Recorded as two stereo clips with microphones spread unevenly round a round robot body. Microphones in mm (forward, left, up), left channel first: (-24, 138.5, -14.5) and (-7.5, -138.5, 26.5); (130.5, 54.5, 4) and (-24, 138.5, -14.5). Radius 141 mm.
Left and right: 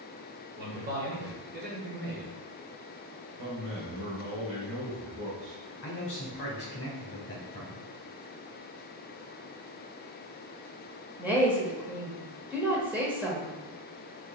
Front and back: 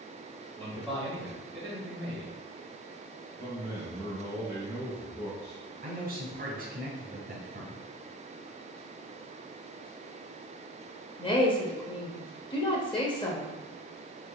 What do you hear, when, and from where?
0.6 s a man speaking: 120° right, 1.1 m
3.4 s a man speaking: 130° right, 1.4 m
5.8 s a man speaking: 150° left, 1.8 m
11.2 s a woman speaking: 10° left, 0.8 m